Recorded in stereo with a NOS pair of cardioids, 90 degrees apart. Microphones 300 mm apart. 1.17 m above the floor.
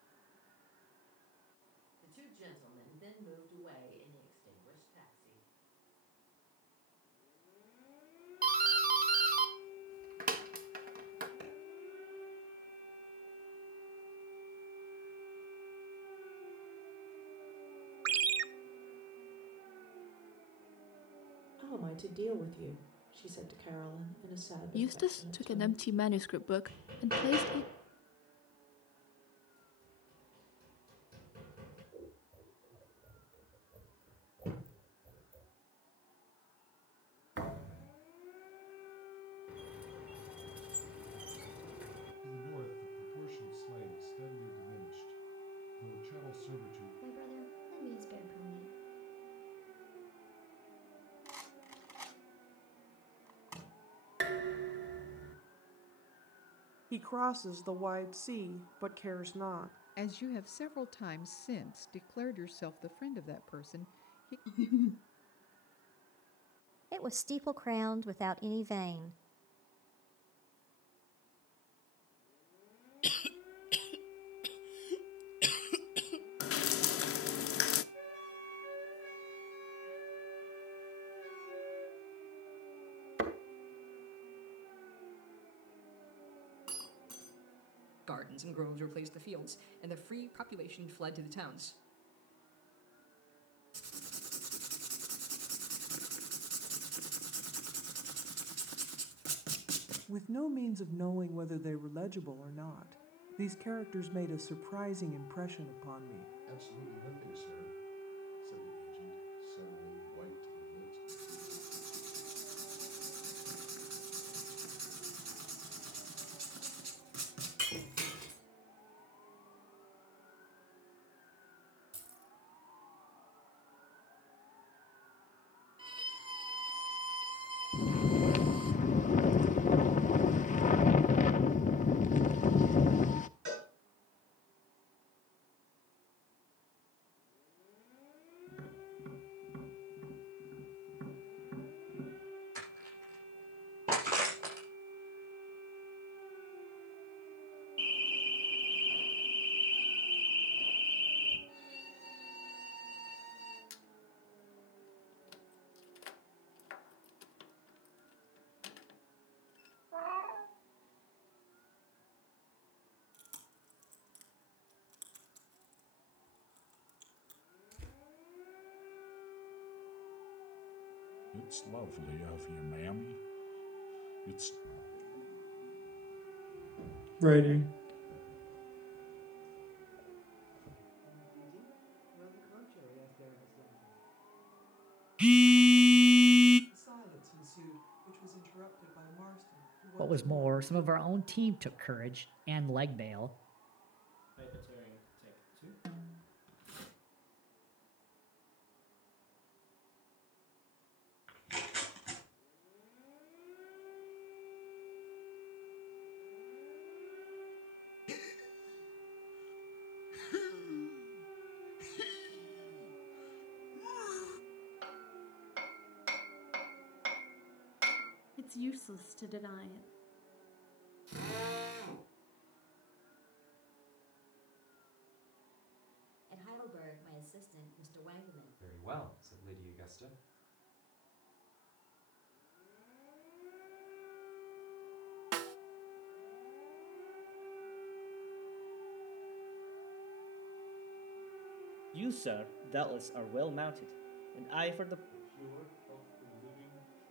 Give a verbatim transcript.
The two gentlemen then moved away in the extinguished taxi. How am I to deal with you? She said to Carolyn in a sad Eustace took an empty manuscript book and placed it. In the north, the proportion of slaves steadily diminished, though chattel servitude. My brother, lend me a spare pony. He crosses the wide sea, but cares not. As you have several times since declared yourself the friend of that person, he... It was steeple-crowned without any vane. Gardens and groves replaced the fields, and the free population fled to the towns. With no means of knowing whether they were legible or not, these characters made a surprising impression upon me. Absolutely nothing, sir, said the agent, suddenly white to the lips. It's lovely of you, Mammy. It's... Writing. Well, the contrary, as there was nothing. Silence ensued, which was interrupted by Marston. What was more, some of our own team took courage and leg bail. Paper tearing, take two. It's useless to deny it. At Heidelberg, my assistant, Mister Wangerman. Very well, said Lady Augusta. You, sir, doubtless are well mounted, and I for the...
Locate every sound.
2.0 s a woman speaking: 40° right, 5.5 m
8.4 s a doorbell: 30° right, 1.6 m
11.4 s a clap: 50° right, 4.5 m
18.1 s a ringtone: 55° right, 0.8 m
21.6 s a woman speaking: 15° right, 3 m
24.7 s a woman speaking: 50° left, 0.6 m
26.7 s hammering: 30° right, 7.5 m
31.9 s scissors: 20° right, 6.5 m
34.4 s a thud: 30° right, 9 m
37.4 s a thud: 40° right, 3 m
39.5 s a squeak: 5° right, 1.8 m
42.2 s a man speaking: 25° right, 9.5 m
47.0 s a woman speaking: 40° right, 5.5 m
51.2 s a rattle: 10° right, 4.5 m
54.2 s dishes clattering: 40° right, 1.7 m
56.9 s a woman speaking: 10° right, 1.2 m
60.0 s a woman speaking: 35° left, 0.5 m
64.5 s a giggle: 70° left, 0.6 m
66.9 s a woman speaking: 10° right, 0.5 m
73.0 s a cough: 25° left, 0.8 m
76.4 s dripping: 50° left, 0.6 m
77.9 s a flute: 25° right, 8 m
83.2 s a thud: 45° right, 2 m
86.7 s breaking glass: 15° right, 8 m
88.1 s a man speaking: 55° right, 1.7 m
93.7 s writing: 55° right, 2 m
100.1 s a woman speaking: 10° right, 1.3 m
106.5 s a man speaking: 60° right, 5.5 m
111.1 s writing: 60° right, 3.5 m
117.6 s breaking glass: 30° right, 8 m
121.9 s keys jangling: 20° right, 5 m
125.8 s a violin: 15° right, 2.5 m
127.7 s snoring: 25° left, 0.7 m
133.4 s a cowbell: 70° right, 7 m
138.5 s tapping: 50° right, 3 m
142.6 s crushing: 30° right, 9 m
147.8 s an alarm: 15° right, 1.9 m
151.5 s a violin: 60° right, 6.5 m
153.7 s a squeak: 45° left, 0.7 m
159.9 s a cat meowing: 55° right, 1.4 m
163.1 s chewing: 35° right, 3 m
167.7 s tearing paper: 30° right, 6 m
171.3 s a man speaking: 25° left, 1.1 m
174.7 s writing: 45° right, 2.5 m
181.0 s a man speaking: 65° right, 3 m
185.2 s a phone buzzing: 5° right, 0.7 m
186.7 s a woman speaking: 30° right, 9 m
190.0 s a man speaking: 35° right, 0.7 m
194.4 s tearing paper: 55° right, 5 m
195.8 s a snare drum: 10° right, 1.7 m
201.3 s tearing paper: 20° right, 9 m
208.1 s a gasp: 55° left, 0.8 m
214.8 s hammering: 50° right, 3 m
218.4 s a woman speaking: 10° left, 2 m
221.1 s a drill: 50° right, 5 m
226.3 s a woman speaking: 55° right, 4.5 m
228.6 s a man speaking: 35° right, 9 m
235.3 s a snare drum: 55° right, 0.5 m
241.9 s a man speaking: 25° right, 1.3 m
245.1 s a man speaking: 40° right, 5 m